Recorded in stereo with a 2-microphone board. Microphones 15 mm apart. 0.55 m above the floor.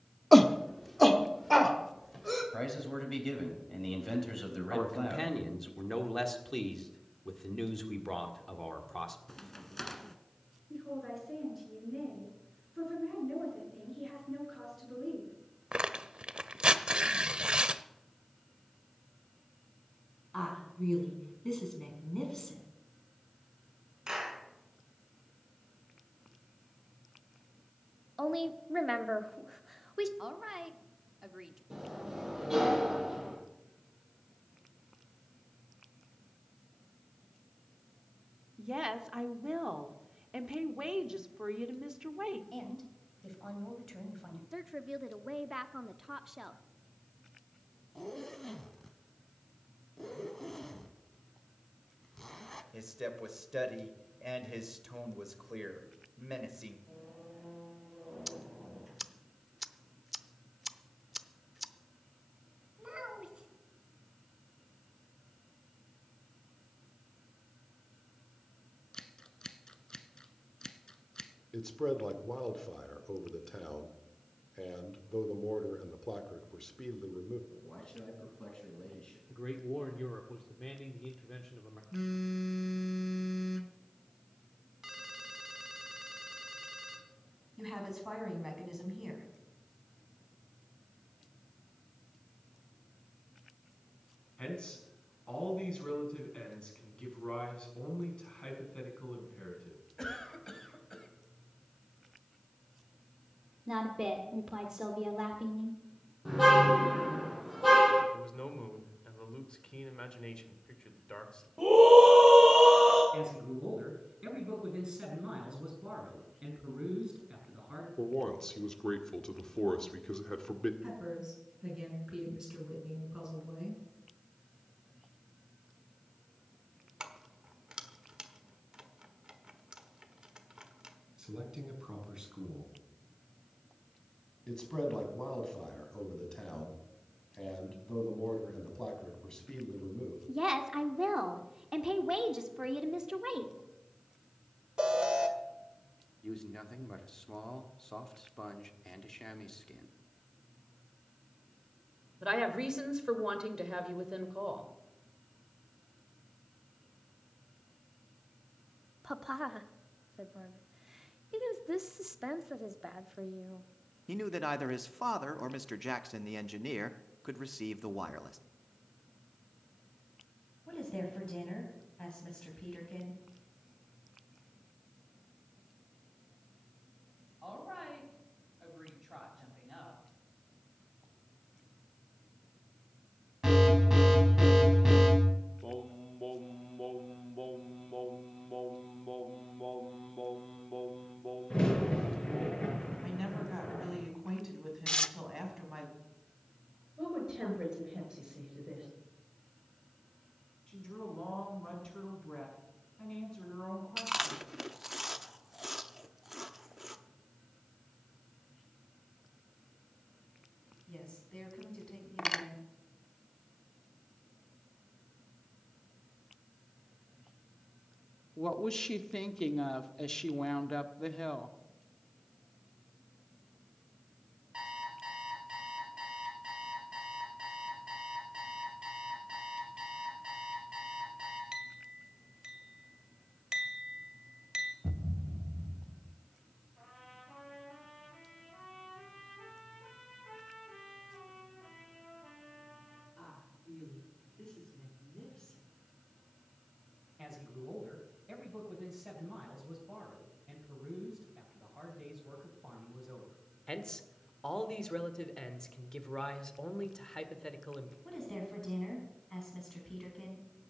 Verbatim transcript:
Prizes were to be given, and the inventors of the Red Cloud... Our companions were no less pleased with the news we brought of our prosper. Behold, I say unto you, nay, for if a man knoweth a thing, he hath no cause to believe. Ah, really, this is magnificent. Only remember, we... All right, agreed. Yes, I will. And pay wages for you to Mister Waite. And if on your return we find a search revealed it away back on the top shelf. His step was steady, and his tone was clear, menacing. It spread like wildfire over the town, and though the mortar and the placard were speedily removed... Why should I perplex your ladyship? The Great War in Europe was demanding the intervention of America. You have its firing mechanism here. Hence, all these relative ends can give rise only to hypothetical imperative. Not a bit, replied Sylvia laughingly. There was no moon, and Lelouch's keen imagination pictured the dark sleep. As he grew older, every book within seven miles was borrowed and perused after the heart. For once, he was grateful to the forest because it had forbidden... Peppers, again repeated Mister Whitney in a puzzled way. Selecting a proper school. It spread like wildfire over the town, and though the mortar and the placard were speedily removed... Yes, I will, and pay wages for you to Mister Waite. Using nothing but a small, soft sponge and a chamois skin. But I have reasons for wanting to have you within call. Papa, said Margaret, it is this suspense that is bad for you. He knew that either his father or Mister Jackson, the engineer, could receive the wireless. What is there for dinner? Asked Mister Peterkin. All right, agreed Trot, jumping up. Boom, boom, boom, boom, boom, boom, boom, boom, boom, boom, boom. I never got really acquainted with him until after my... What would Temperance and Hepsy say to this? She drew a long mud turtle breath and answered her own question. Yes, they are coming to take me away. What was she thinking of as she wound up the hill? As he grew older, every book within seven miles was borrowed and perused after the hard day's work of farming was over. Hence, all these relative ends can give rise only to hypothetical... What is there for dinner? Asked Mister Peterkin.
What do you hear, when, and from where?
0.3 s a shout: 5° left (ahead or behind), 0.8 m; by 2.4 s centre (ahead or behind), 2 m
2.5 s a man speaking: 15° left (ahead or behind), 4 m
4.7 s a man speaking: 15° left (ahead or behind), 1.8 m
9.3 s a crack: 25° left (ahead or behind), 1.2 m
10.7 s a woman speaking: 5° right (ahead or behind), 8.5 m
15.7 s tearing paper: 80° right, 0.7 m
20.3 s a woman speaking: 30° left (ahead or behind), 4.5 m
24.1 s a clap: 45° right (ahead or behind), 5.5 m
28.2 s a woman speaking: 5° right (ahead or behind), 1.2 m
30.2 s a woman speaking: 30° right (ahead or behind), 1.0 m
31.7 s a sliding door: 25° right (ahead or behind), 9.5 m
38.6 s a woman speaking: 45° right (ahead or behind), 1.2 m
42.5 s a woman speaking: 20° left (ahead or behind), 3 m
44.5 s a woman speaking: 25° right (ahead or behind), 0.6 m
48.0 s a zipper: 20° left (ahead or behind), 0.9 m
52.7 s a man speaking: 15° right (ahead or behind), 1.8 m
56.9 s a squeak: 10° right (ahead or behind), 1.8 m
58.3 s ticking: 10° right (ahead or behind), 0.6 m
62.8 s a child speaking: 80° right, 3.5 m
68.9 s scissors: 50° left (ahead or behind), 1.0 m
71.5 s a man speaking: 25° left (ahead or behind), 1.7 m
77.5 s a man speaking: 60° left (ahead or behind), 5 m
79.3 s a man speaking: 35° left (ahead or behind), 1.3 m
81.9 s a phone buzzing: 15° left (ahead or behind), 0.9 m
84.8 s a ringtone: 30° right (ahead or behind), 2.5 m
87.6 s a woman speaking: 15° right (ahead or behind), 4.5 m
94.4 s a man speaking: 80° left, 5.5 m
100.0 s a cough: 35° left (ahead or behind), 3 m
103.7 s a woman speaking: 40° right (ahead or behind), 1.6 m
106.2 s a car horn: 10° right (ahead or behind), 7.5 m
108.1 s a man speaking: 60° left (ahead or behind), 1.9 m
111.6 s a scream: 35° right (ahead or behind), 3 m
113.1 s a man speaking: 55° right (ahead or behind), 7 m
118.0 s a man speaking: 35° left (ahead or behind), 1.6 m
120.8 s a woman speaking: 35° right (ahead or behind), 7.5 m
127.0 s keys jangling: 55° right (ahead or behind), 1.3 m
131.2 s a man speaking: 40° right (ahead or behind), 5 m
134.5 s a man speaking: 45° left (ahead or behind), 3.5 m
140.3 s a woman speaking: 45° right (ahead or behind), 1.6 m
144.8 s an alarm: 65° right (ahead or behind), 1.5 m
146.2 s a man speaking: 30° left (ahead or behind), 1.5 m
152.2 s a woman speaking: 50° right (ahead or behind), 1.8 m
159.0 s a woman speaking: 25° right (ahead or behind), 0.8 m
164.1 s a man speaking: 10° right (ahead or behind), 0.7 m
170.7 s a woman speaking: 75° left (ahead or behind), 3 m
177.4 s a woman speaking: 10° right (ahead or behind), 3.5 m
183.4 s an alarm: 25° right (ahead or behind), 6.5 m
185.6 s singing: 25° left (ahead or behind), 1.1 m
191.5 s a crack: 80° left, 6 m
193.0 s a woman speaking: 20° right (ahead or behind), 4.5 m
194.9 s tearing paper: 70° left (ahead or behind), 0.5 m
197.0 s a woman speaking: 45° right (ahead or behind), 8.5 m
200.7 s a woman speaking: 60° left (ahead or behind), 6 m
204.0 s chewing: 20° right (ahead or behind), 0.8 m
210.9 s a woman speaking: 80° left, 4.5 m
212.2 s cutlery clinking: 35° left (ahead or behind), 0.5 m
218.4 s a woman speaking: 30° left (ahead or behind), 1.0 m
224.5 s an alarm clock: 60° right (ahead or behind), 4.5 m
231.5 s a clink: 50° right (ahead or behind), 1.7 m
234.8 s a thud: 55° right (ahead or behind), 0.6 m
236.8 s a trumpet: 5° left (ahead or behind), 6 m
243.2 s a woman speaking: 45° left (ahead or behind), 5.5 m
247.2 s a man speaking: centre (ahead or behind), 3.5 m
253.7 s a man speaking: 40° left (ahead or behind), 1.5 m
258.1 s a woman speaking: 25° left (ahead or behind), 4.5 m